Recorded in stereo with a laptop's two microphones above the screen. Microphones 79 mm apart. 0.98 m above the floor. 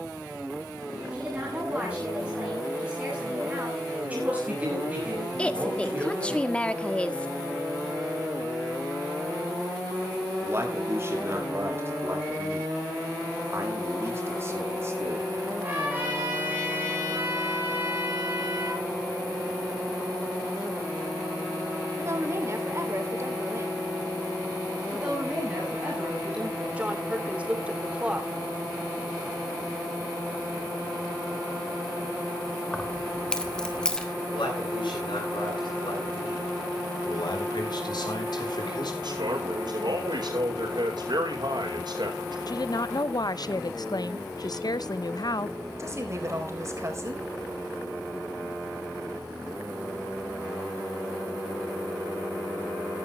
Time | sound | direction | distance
1.1 | a woman speaking | 15° right (ahead or behind) | 8.5 m
4.0 | a man speaking | 20° right (ahead or behind) | 6 m
5.4 | a woman speaking | 15° left (ahead or behind) | 1.5 m
10.4 | a man speaking | 35° right (ahead or behind) | 2 m
15.6 | a trumpet | 25° right (ahead or behind) | 5 m
22.0 | a woman speaking | 35° right (ahead or behind) | 3 m
24.9 | a woman speaking | 15° right (ahead or behind) | 8.5 m
26.8 | a woman speaking | 15° right (ahead or behind) | 3.5 m
32.7 | keys jangling | 10° left (ahead or behind) | 1.2 m
34.3 | a man speaking | 75° left (ahead or behind) | 9.5 m
37.0 | a man speaking | 65° left (ahead or behind) | 4 m
39.0 | a man speaking | 65° right (ahead or behind) | 4.5 m
42.5 | a woman speaking | 55° left (ahead or behind) | 0.6 m
45.8 | a woman speaking | 35° right (ahead or behind) | 4 m